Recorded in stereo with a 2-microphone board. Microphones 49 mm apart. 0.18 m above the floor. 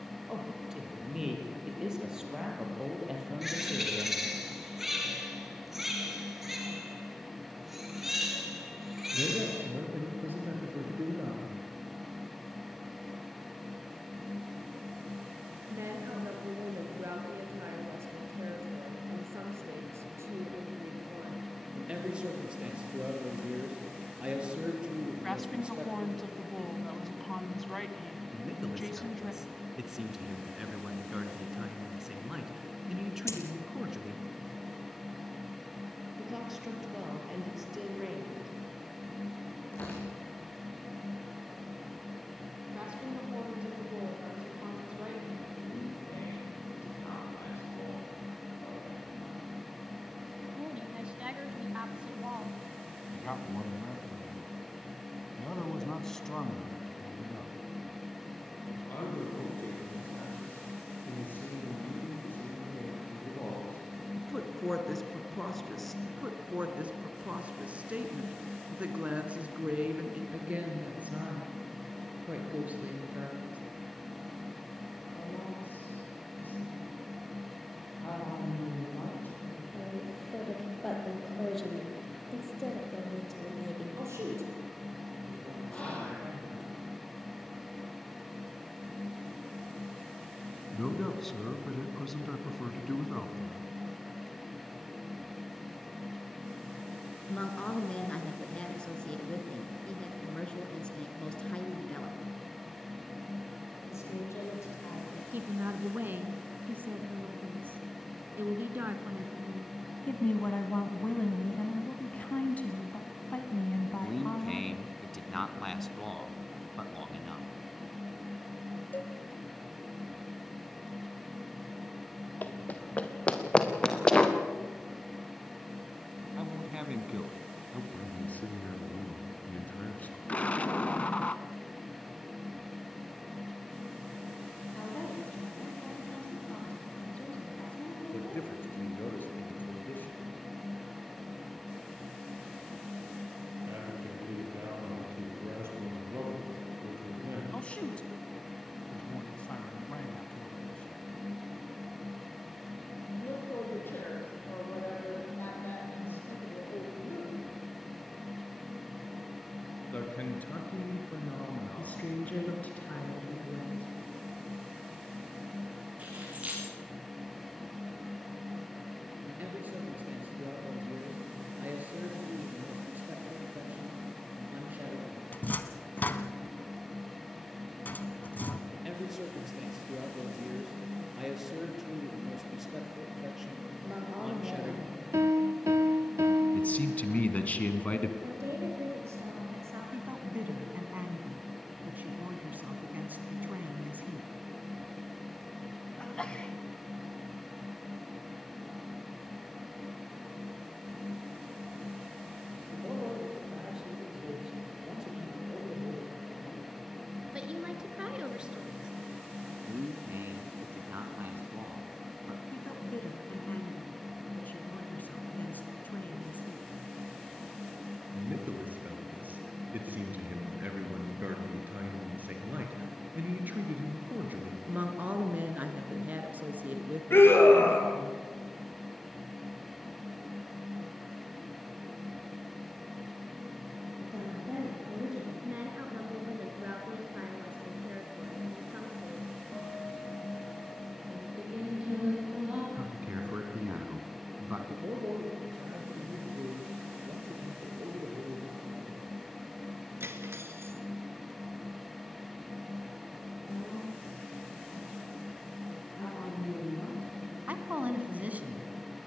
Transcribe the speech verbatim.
Oh, dear me. It is a scrap of old Ephrem-Bessarion. 내가 뭘 그 생각이 또 드는가? Men on the only wealthy empire western territory, in some states, two Indian horn. In every circumstance throughout those years, I assert you grasping the horns of the bull that was upon his right hand. Nicholas Jason felt this. It seemed to him that everyone regarded the Italian in the same light, and he treated him cordially. The clock struck twelve, and it still rained. Grasping the horns of the bull that was upon his right hand. Holding, I staggered to the opposite wall. I got more than that time. The other was not strong enough to hold it up. If I were located in Texas, and had seen you sitting there through the walls, he put forth this preposterous, he put forth this preposterous statement with a glance as grave and in- again he had his eye quite closely in the darkness. Alas, he said, had I known much. I thought of butling clergymen instead of going into the Navy. I'll shoot! With one side, I had. No doubt, sir, but at present I prefer to do without them. Among all the men I have had associated with me, he had commercial instinct most highly developed. The stranger looked tired. Keep him out of the way, he said in a low voice. It will be dark when I come in. Give me what I want willingly, and I will be kind to you, but fight me, and by Gloom Allah... came. It did not last long, but long enough. I won't have him killed. Hopefully he's sitting there alone, the entire summer. What difference do you notice in its rendition? After they beat it down to the rascal and rubble, which was next. I'll shoot! His warning siren rang out to alert the sheriff. You'll pull your chair, or whatever that that unspeakable oath used. The Kentucky phenomenon. The stranger looked tired and blank. In every circumstance throughout those years, I have served you with the most respectful affection and unshadowed love. In every circumstance throughout those years, I have served you with the most respectful affection and unshadowed love. It seemed to me that she invited me. He felt bitter and angry, but she warned herself against betraying Miss Heath. Tomorrow, class utilization. Lots of people overload at the hall. But you like to cry over stories. Gloom came. It did not last long, but he felt bitter and angry, but she warned herself against betraying Miss Heath. Nicholas felt this. It seemed to him that everyone regarded the Italian in the same light, and he treated him cordially. Among all the men I have had associated with him, Madame, that is cordially. Men outnumber women throughout the entire Western Territory, and in some states. I'm beginning to look a lot. How to care for a piano, but tomorrow, class utilization. Lots of people overload at the hall. Alas, he said, have I known much? I call in a physician.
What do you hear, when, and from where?
0.3 s a man speaking: 10° right (ahead or behind), 4.5 m
3.4 s a bird: 5° right (ahead or behind), 3.5 m
9.1 s a man speaking: 40° right (ahead or behind), 3 m
15.7 s a woman speaking: 60° right (ahead or behind), 3 m
21.7 s a man speaking: 20° right (ahead or behind), 4 m
25.2 s a woman speaking: 5° left (ahead or behind), 1.2 m
28.3 s a man speaking: 10° right (ahead or behind), 2.5 m
33.3 s a dropped coin: 80° left, 2 m
36.2 s a woman speaking: 5° right (ahead or behind), 4 m
39.7 s tearing paper: 40° left (ahead or behind), 7 m
42.7 s a woman speaking: 20° right (ahead or behind), 5.5 m
45.6 s a man speaking: 60° left (ahead or behind), 7.5 m
50.5 s a woman speaking: 20° right (ahead or behind), 1.0 m
53.1 s a man speaking: 10° left (ahead or behind), 1.7 m
58.7 s a man speaking: 40° left (ahead or behind), 5.5 m
64.2 s a woman speaking: 5° left (ahead or behind), 2.5 m
66.0 s a woman speaking: 30° right (ahead or behind), 2 m
70.3 s a woman speaking: 30° right (ahead or behind), 3 m
75.2 s a woman speaking: 45° left (ahead or behind), 8.5 m
79.7 s a woman speaking: 5° left (ahead or behind), 4.5 m
84.0 s a man speaking: 70° right (ahead or behind), 7 m
85.7 s whispering: 25° left (ahead or behind), 7 m
90.7 s a man speaking: 5° left (ahead or behind), 2 m
97.3 s a woman speaking: 20° left (ahead or behind), 2.5 m
103.9 s a woman speaking: 75° left (ahead or behind), 7 m
105.3 s a woman speaking: 40° right (ahead or behind), 1.6 m
110.1 s a woman speaking: 30° left (ahead or behind), 1.3 m
114.0 s a man speaking: 5° left (ahead or behind), 1.3 m
118.9 s a cowbell: 35° left (ahead or behind), 1.2 m
122.4 s running footsteps: 35° left (ahead or behind), 1.9 m; by 124.3 s 15° left (ahead or behind), 3 m
126.4 s a man speaking: 15° right (ahead or behind), 1.3 m
127.9 s a man speaking: 35° left (ahead or behind), 2.5 m
130.3 s an explosion: 30° left (ahead or behind), 0.9 m
134.7 s a woman speaking: 25° left (ahead or behind), 7 m
138.1 s a man speaking: 40° left (ahead or behind), 3 m
143.7 s a man speaking: 55° right (ahead or behind), 4.5 m
147.5 s a man speaking: 25° left (ahead or behind), 1.1 m
153.2 s a woman speaking: 45° left (ahead or behind), 5.5 m
159.9 s a man speaking: 35° left (ahead or behind), 3 m
161.8 s a woman speaking: 35° left (ahead or behind), 2.5 m
166.0 s keys jangling: 35° right (ahead or behind), 10 m
169.2 s a man speaking: 35° right (ahead or behind), 3 m
175.3 s a cupboard door: 40° left (ahead or behind), 1.1 m
178.7 s a man speaking: 5° right (ahead or behind), 3.5 m
183.8 s a woman speaking: 25° right (ahead or behind), 4 m
185.1 s a piano: 80° right, 0.6 m
186.5 s a man speaking: 30° left (ahead or behind), 1.9 m
188.2 s a woman speaking: 70° right (ahead or behind), 5 m
189.9 s a woman speaking: 35° right (ahead or behind), 1.7 m
196.0 s a sneeze: 20° left (ahead or behind), 1.8 m
202.7 s a man speaking: 15° right (ahead or behind), 6.5 m
207.3 s a woman speaking: 20° right (ahead or behind), 2.5 m
209.7 s a man speaking: 50° right (ahead or behind), 1.4 m
212.5 s a woman speaking: 35° left (ahead or behind), 2.5 m
218.1 s a man speaking: 40° right (ahead or behind), 3 m
224.7 s a woman speaking: 35° right (ahead or behind), 2.5 m
227.1 s a scream: 55° left (ahead or behind), 4.5 m
234.0 s a woman speaking: 15° right (ahead or behind), 6 m
235.4 s a woman speaking: 35° right (ahead or behind), 2.0 m
239.5 s a guitar: 20° left (ahead or behind), 5.5 m
241.1 s singing: 25° right (ahead or behind), 7 m
242.8 s a man speaking: 40° right (ahead or behind), 1.7 m
244.7 s a man speaking: 65° right (ahead or behind), 3.5 m
250.0 s cutlery clinking: 55° right (ahead or behind), 1.3 m
253.5 s a woman speaking: 35° left (ahead or behind), 4.5 m
257.5 s a woman speaking: 30° right (ahead or behind), 1.9 m